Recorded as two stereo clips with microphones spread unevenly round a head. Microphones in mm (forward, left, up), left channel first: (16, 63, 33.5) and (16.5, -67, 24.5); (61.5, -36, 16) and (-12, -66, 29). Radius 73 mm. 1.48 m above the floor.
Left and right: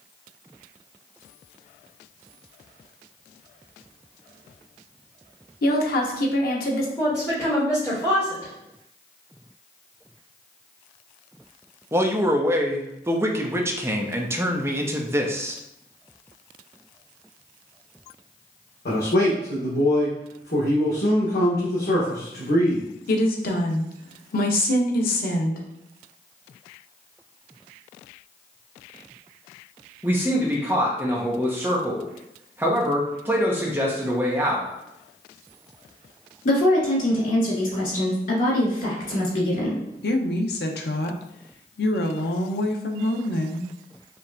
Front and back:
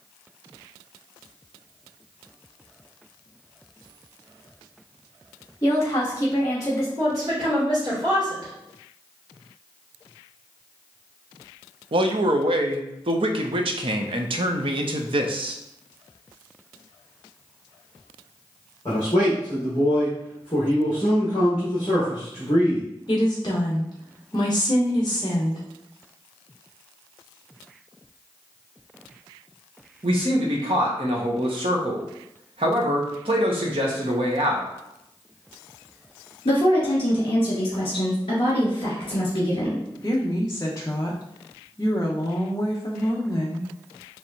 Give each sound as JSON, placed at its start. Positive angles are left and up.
{"t": 5.6, "sound": "a woman speaking", "azimuth_deg": 85, "distance_m": 1.0}
{"t": 7.0, "sound": "a woman speaking", "azimuth_deg": 160, "distance_m": 2.0}
{"t": 11.9, "sound": "a man speaking", "azimuth_deg": -155, "distance_m": 0.6}
{"t": 18.9, "sound": "a man speaking", "azimuth_deg": 85, "distance_m": 1.2}
{"t": 23.1, "sound": "a woman speaking", "azimuth_deg": 75, "distance_m": 0.7}
{"t": 30.0, "sound": "a man speaking", "azimuth_deg": -165, "distance_m": 1.0}
{"t": 36.5, "sound": "a woman speaking", "azimuth_deg": 65, "distance_m": 2.0}
{"t": 40.0, "sound": "a woman speaking", "azimuth_deg": 95, "distance_m": 0.6}